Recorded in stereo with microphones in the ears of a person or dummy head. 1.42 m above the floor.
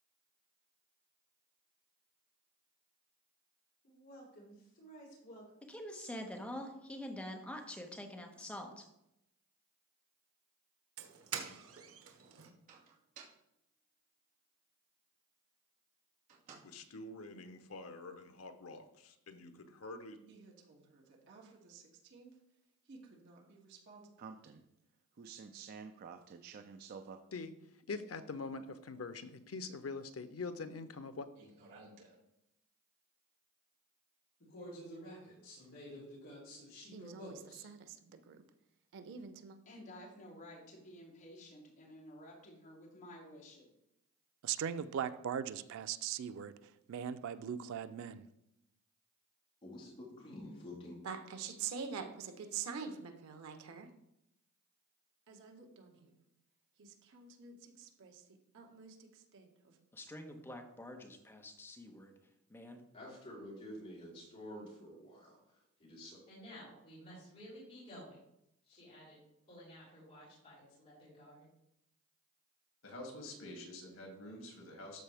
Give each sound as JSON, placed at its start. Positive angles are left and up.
{"t": 3.8, "sound": "a woman speaking", "side_deg": 60, "distance_m": 3.5}
{"t": 5.6, "sound": "a woman speaking", "side_deg": 10, "distance_m": 1.2}
{"t": 11.0, "sound": "a doorbell", "side_deg": -65, "distance_m": 1.1}
{"t": 12.7, "sound": "a microwave", "side_deg": -40, "distance_m": 2.5}
{"t": 16.6, "sound": "a man speaking", "side_deg": 80, "distance_m": 0.9}
{"t": 20.3, "sound": "a woman speaking", "side_deg": -55, "distance_m": 2.5}
{"t": 24.2, "sound": "a man speaking", "side_deg": -50, "distance_m": 0.6}
{"t": 27.3, "sound": "a man speaking", "side_deg": 70, "distance_m": 0.6}
{"t": 31.4, "sound": "a man speaking", "side_deg": -70, "distance_m": 5.0}
{"t": 34.4, "sound": "a man speaking", "side_deg": 55, "distance_m": 3.5}
{"t": 36.9, "sound": "a woman speaking", "side_deg": -60, "distance_m": 0.8}
{"t": 39.6, "sound": "a woman speaking", "side_deg": 45, "distance_m": 3.0}
{"t": 44.4, "sound": "a man speaking", "side_deg": -70, "distance_m": 0.5}
{"t": 49.6, "sound": "a man speaking", "side_deg": 30, "distance_m": 2.5}
{"t": 51.0, "sound": "a woman speaking", "side_deg": -90, "distance_m": 1.2}
{"t": 55.3, "sound": "a woman speaking", "side_deg": -65, "distance_m": 1.7}
{"t": 59.9, "sound": "a man speaking", "side_deg": 15, "distance_m": 1.2}
{"t": 62.9, "sound": "a man speaking", "side_deg": 35, "distance_m": 4.5}
{"t": 66.3, "sound": "a woman speaking", "side_deg": 35, "distance_m": 4.5}
{"t": 72.8, "sound": "a man speaking", "side_deg": 80, "distance_m": 2.5}